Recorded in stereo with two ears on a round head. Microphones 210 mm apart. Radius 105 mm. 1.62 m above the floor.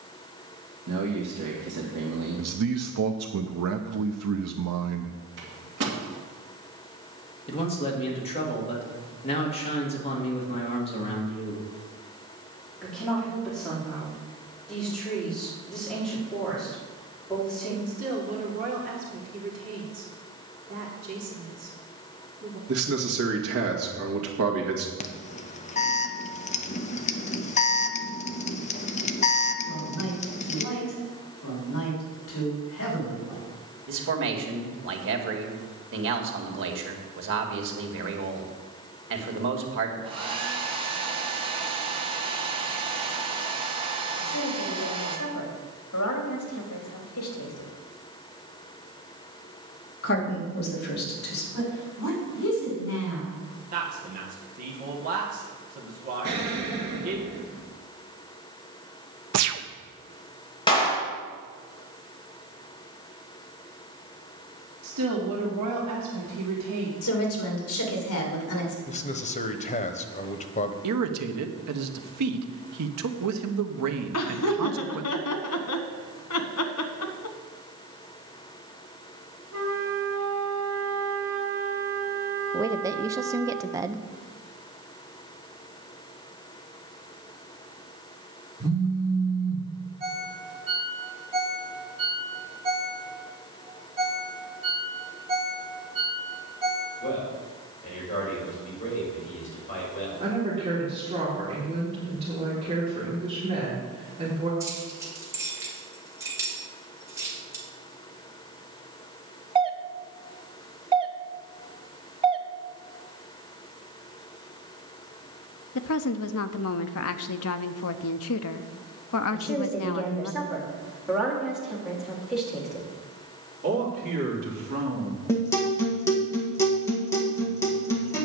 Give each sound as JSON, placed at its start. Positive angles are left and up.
{"t": 0.9, "sound": "a man speaking", "side_deg": -80, "distance_m": 1.7}
{"t": 2.4, "sound": "a man speaking", "side_deg": -75, "distance_m": 0.7}
{"t": 5.4, "sound": "a microwave", "side_deg": -55, "distance_m": 2.5}
{"t": 7.5, "sound": "a man speaking", "side_deg": 25, "distance_m": 2.0}
{"t": 12.8, "sound": "a woman speaking", "side_deg": 5, "distance_m": 4.5}
{"t": 17.9, "sound": "a woman speaking", "side_deg": -40, "distance_m": 3.5}
{"t": 22.7, "sound": "a man speaking", "side_deg": -65, "distance_m": 1.9}
{"t": 25.0, "sound": "an alarm", "side_deg": 30, "distance_m": 0.6}
{"t": 29.7, "sound": "a man speaking", "side_deg": 65, "distance_m": 3.0}
{"t": 33.9, "sound": "a man speaking", "side_deg": -55, "distance_m": 1.8}
{"t": 40.0, "sound": "a hair dryer", "side_deg": -25, "distance_m": 1.5}
{"t": 44.2, "sound": "a woman speaking", "side_deg": 70, "distance_m": 2.5}
{"t": 50.0, "sound": "a woman speaking", "side_deg": 45, "distance_m": 2.5}
{"t": 51.5, "sound": "a woman speaking", "side_deg": 70, "distance_m": 5.5}
{"t": 53.7, "sound": "a man speaking", "side_deg": -40, "distance_m": 1.7}
{"t": 56.2, "sound": "an explosion", "side_deg": -45, "distance_m": 2.5}
{"t": 59.3, "sound": "a gunshot", "side_deg": -75, "distance_m": 0.7}
{"t": 60.7, "sound": "a clap", "side_deg": 20, "distance_m": 2.0}
{"t": 64.8, "sound": "a woman speaking", "side_deg": -80, "distance_m": 2.0}
{"t": 67.0, "sound": "a woman speaking", "side_deg": 70, "distance_m": 2.5}
{"t": 68.9, "sound": "a man speaking", "side_deg": 30, "distance_m": 0.8}
{"t": 70.8, "sound": "a man speaking", "side_deg": -80, "distance_m": 1.0}
{"t": 74.1, "sound": "laughter", "side_deg": 75, "distance_m": 1.3}
{"t": 79.5, "sound": "a flute", "side_deg": -60, "distance_m": 2.5}
{"t": 82.5, "sound": "a woman speaking", "side_deg": -15, "distance_m": 0.6}
{"t": 88.6, "sound": "a phone buzzing", "side_deg": -20, "distance_m": 1.3}
{"t": 90.0, "sound": "a ringtone", "side_deg": -25, "distance_m": 2.0}
{"t": 97.0, "sound": "a man speaking", "side_deg": 35, "distance_m": 5.5}
{"t": 100.2, "sound": "a woman speaking", "side_deg": -25, "distance_m": 3.5}
{"t": 104.6, "sound": "keys jangling", "side_deg": -15, "distance_m": 2.5}
{"t": 109.5, "sound": "a doorbell", "side_deg": -20, "distance_m": 0.7}
{"t": 115.8, "sound": "a woman speaking", "side_deg": 70, "distance_m": 0.6}
{"t": 119.3, "sound": "a woman speaking", "side_deg": -5, "distance_m": 3.0}
{"t": 123.6, "sound": "a man speaking", "side_deg": -40, "distance_m": 3.5}
{"t": 125.3, "sound": "a guitar", "side_deg": 10, "distance_m": 1.6}